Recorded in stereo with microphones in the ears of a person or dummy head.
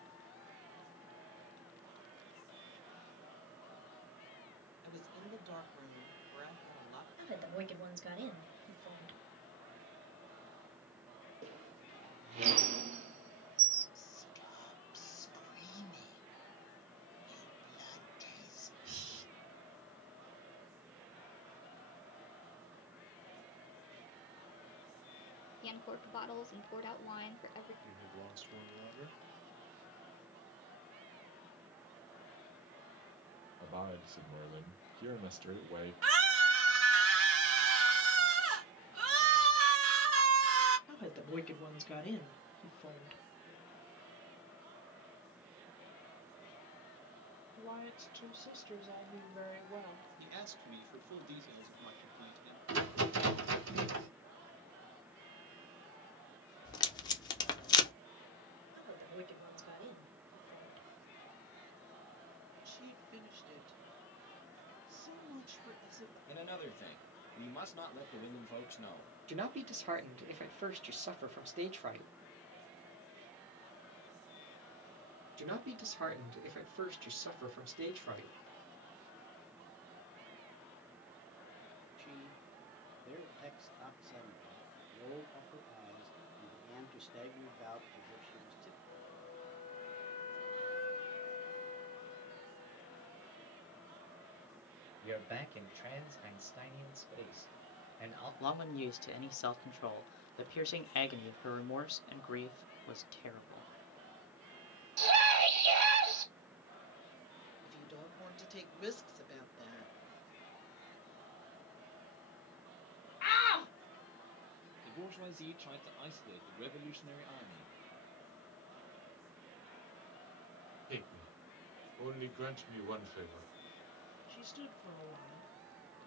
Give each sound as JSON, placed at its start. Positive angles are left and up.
{"t": 4.8, "sound": "a woman speaking", "side_deg": -85, "distance_m": 1.2}
{"t": 7.2, "sound": "a woman speaking", "side_deg": -45, "distance_m": 1.2}
{"t": 11.4, "sound": "a squeak", "side_deg": -40, "distance_m": 0.5}
{"t": 13.9, "sound": "whispering", "side_deg": 20, "distance_m": 0.7}
{"t": 18.8, "sound": "breathing", "side_deg": -65, "distance_m": 1.1}
{"t": 25.6, "sound": "a woman speaking", "side_deg": 20, "distance_m": 0.5}
{"t": 27.8, "sound": "a man speaking", "side_deg": -60, "distance_m": 0.7}
{"t": 33.6, "sound": "a man speaking", "side_deg": -25, "distance_m": 0.6}
{"t": 36.0, "sound": "a scream", "side_deg": -65, "distance_m": 0.8}
{"t": 40.9, "sound": "a woman speaking", "side_deg": 5, "distance_m": 1.0}
{"t": 47.6, "sound": "a woman speaking", "side_deg": -15, "distance_m": 0.8}
{"t": 50.2, "sound": "a man speaking", "side_deg": -75, "distance_m": 0.8}
{"t": 52.7, "sound": "a rattle", "side_deg": -70, "distance_m": 1.5}
{"t": 56.6, "sound": "tape being pulled", "side_deg": 25, "distance_m": 0.5}
{"t": 58.8, "sound": "a woman speaking", "side_deg": -80, "distance_m": 1.3}
{"t": 62.5, "sound": "a woman speaking", "side_deg": -55, "distance_m": 1.3}
{"t": 66.3, "sound": "a man speaking", "side_deg": 15, "distance_m": 0.9}
{"t": 69.3, "sound": "a man speaking", "side_deg": -30, "distance_m": 0.8}
{"t": 75.4, "sound": "a man speaking", "side_deg": -60, "distance_m": 1.1}
{"t": 82.0, "sound": "a man speaking", "side_deg": 0, "distance_m": 0.7}
{"t": 88.9, "sound": "a flute", "side_deg": 35, "distance_m": 0.8}
{"t": 95.0, "sound": "a man speaking", "side_deg": -15, "distance_m": 1.2}
{"t": 98.4, "sound": "a man speaking", "side_deg": 85, "distance_m": 0.5}
{"t": 105.0, "sound": "a scream", "side_deg": -85, "distance_m": 1.2}
{"t": 107.7, "sound": "a woman speaking", "side_deg": 0, "distance_m": 0.8}
{"t": 113.2, "sound": "a shout", "side_deg": 55, "distance_m": 0.6}
{"t": 114.8, "sound": "a man speaking", "side_deg": -15, "distance_m": 0.6}
{"t": 120.9, "sound": "a man speaking", "side_deg": -85, "distance_m": 1.2}
{"t": 124.3, "sound": "a woman speaking", "side_deg": 45, "distance_m": 0.9}